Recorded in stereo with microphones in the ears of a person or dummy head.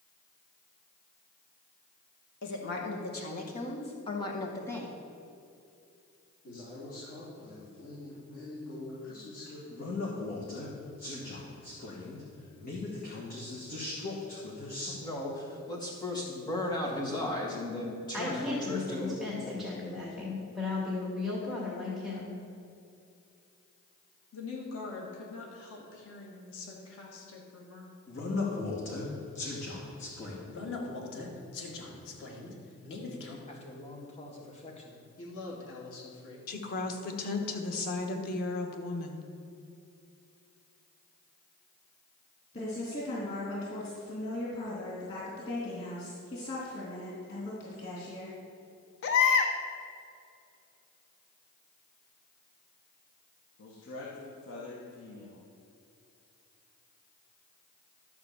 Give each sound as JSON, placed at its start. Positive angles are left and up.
{"t": 2.4, "sound": "a woman speaking", "side_deg": 70, "distance_m": 1.8}
{"t": 6.4, "sound": "a man speaking", "side_deg": 85, "distance_m": 4.0}
{"t": 9.7, "sound": "a man speaking", "side_deg": 55, "distance_m": 1.9}
{"t": 15.0, "sound": "a man speaking", "side_deg": 25, "distance_m": 2.0}
{"t": 18.1, "sound": "a woman speaking", "side_deg": 0, "distance_m": 2.0}
{"t": 24.3, "sound": "a woman speaking", "side_deg": 80, "distance_m": 2.5}
{"t": 28.1, "sound": "a man speaking", "side_deg": 70, "distance_m": 3.5}
{"t": 30.5, "sound": "a man speaking", "side_deg": 70, "distance_m": 2.5}
{"t": 33.5, "sound": "a man speaking", "side_deg": 35, "distance_m": 1.8}
{"t": 35.2, "sound": "a man speaking", "side_deg": 85, "distance_m": 3.0}
{"t": 36.5, "sound": "a woman speaking", "side_deg": 50, "distance_m": 1.4}
{"t": 42.5, "sound": "a woman speaking", "side_deg": 40, "distance_m": 3.0}
{"t": 49.0, "sound": "a baby crying", "side_deg": 65, "distance_m": 0.9}
{"t": 53.6, "sound": "a man speaking", "side_deg": 80, "distance_m": 1.5}